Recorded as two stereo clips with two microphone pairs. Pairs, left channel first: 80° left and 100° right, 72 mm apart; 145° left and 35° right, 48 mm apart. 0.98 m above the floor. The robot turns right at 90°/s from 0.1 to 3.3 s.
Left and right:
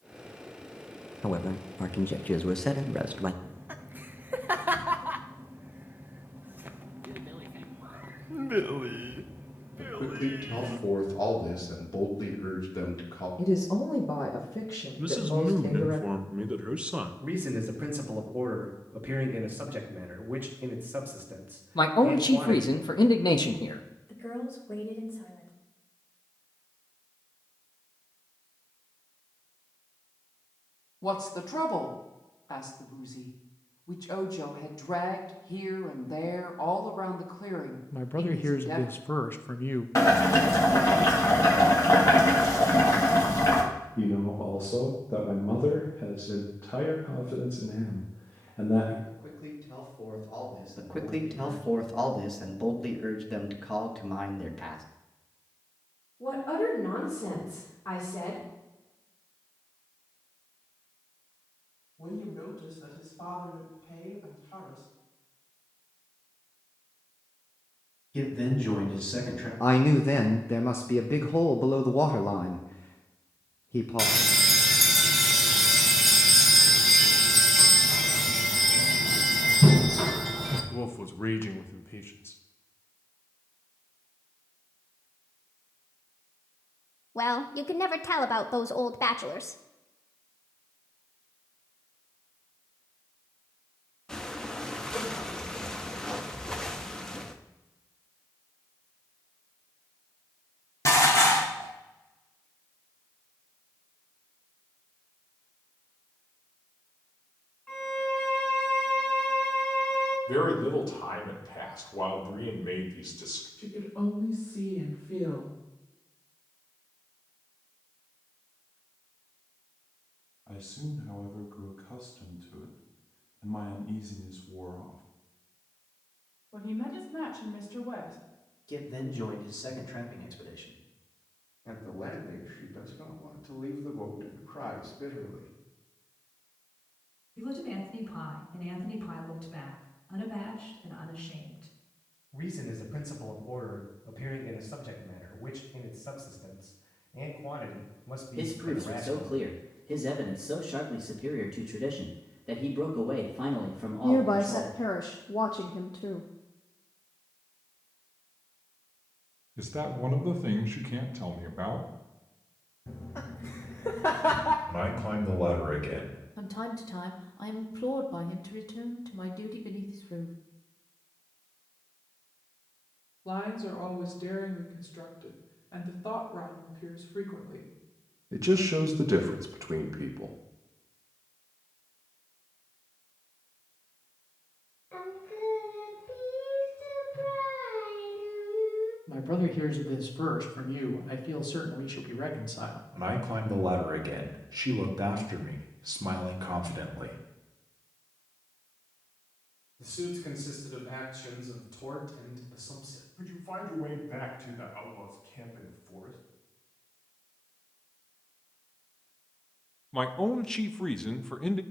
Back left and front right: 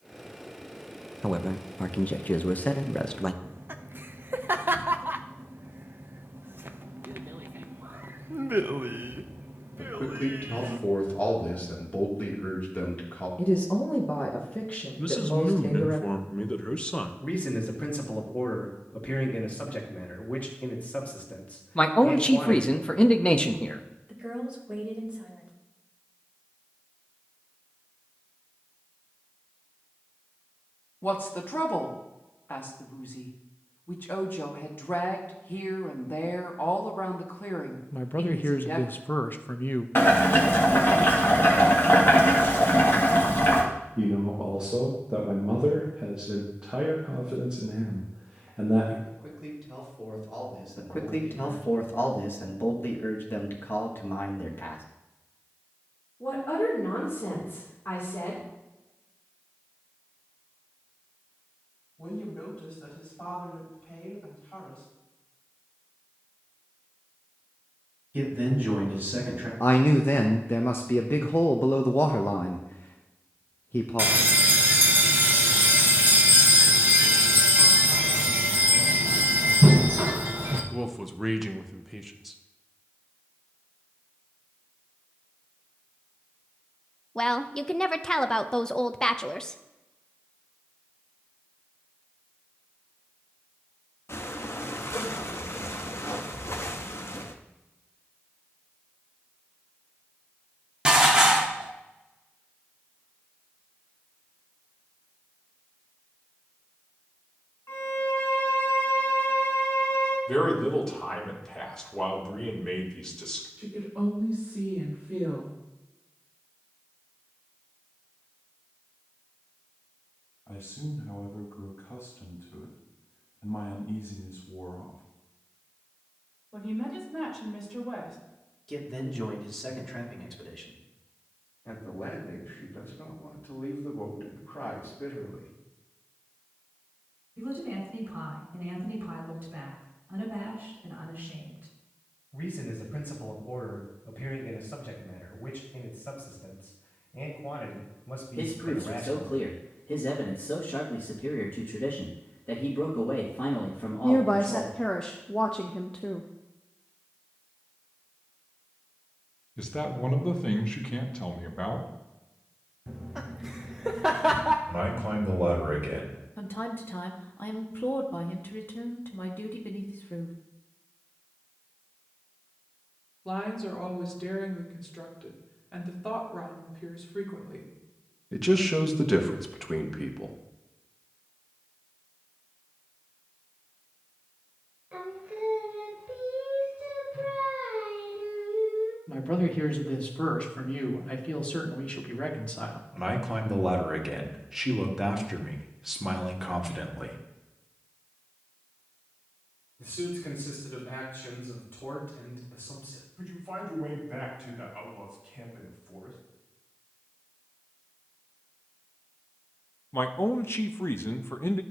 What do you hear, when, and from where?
1.2 s a man speaking: 40° left, 0.6 m; by 3.3 s 135° right, 0.6 m
3.4 s laughter: 45° right, 0.6 m
9.8 s a man speaking: 90° left, 2.5 m
13.4 s a woman speaking: 95° left, 1.2 m
15.0 s a man speaking: 160° right, 0.7 m
17.2 s a man speaking: 160° right, 1.6 m
21.8 s a man speaking: 75° left, 0.8 m
24.1 s a woman speaking: 30° left, 2.5 m
31.0 s a woman speaking: 105° left, 1.4 m
37.9 s a man speaking: 125° left, 0.6 m
40.0 s boiling: 115° left, 1.5 m
44.0 s a man speaking: 30° left, 1.4 m
49.0 s a man speaking: 50° left, 4 m
50.8 s a man speaking: 165° left, 1.4 m
56.2 s a woman speaking: 120° left, 2.5 m
62.0 s a woman speaking: 80° left, 5 m
68.1 s a man speaking: 10° left, 4.5 m
69.6 s a man speaking: 130° left, 0.6 m
74.0 s a bell: 10° right, 1.0 m
80.7 s a man speaking: 45° left, 0.7 m
87.2 s a woman speaking: 75° left, 0.5 m
94.1 s breathing: 165° left, 0.6 m
100.8 s dishes clattering: 35° left, 1.3 m
107.7 s a violin: 150° left, 2 m
110.3 s a man speaking: 70° left, 2.5 m
113.6 s a woman speaking: 25° left, 4.5 m
120.5 s a man speaking: 150° left, 3 m
126.5 s a woman speaking: 60° left, 3.5 m
128.7 s a man speaking: 60° left, 2 m
131.7 s a man speaking: 110° left, 4 m
137.4 s a woman speaking: 10° left, 5 m
142.3 s a man speaking: 100° left, 4.5 m
148.4 s a man speaking: 175° left, 1.7 m
154.0 s a woman speaking: 75° left, 0.6 m
159.6 s a man speaking: 145° right, 1.2 m
162.9 s laughter: 40° left, 0.6 m
164.7 s a man speaking: 5° left, 3.5 m
166.4 s a woman speaking: 110° left, 1.4 m
173.2 s a woman speaking: 65° left, 2 m
178.3 s a man speaking: 125° right, 1.1 m
184.9 s singing: 20° left, 1.4 m
189.1 s a man speaking: 80° left, 1.7 m
192.9 s a man speaking: 115° right, 1.4 m
199.8 s a man speaking: 105° left, 4 m
203.2 s a man speaking: 35° left, 4.5 m
209.9 s a man speaking: 165° left, 0.5 m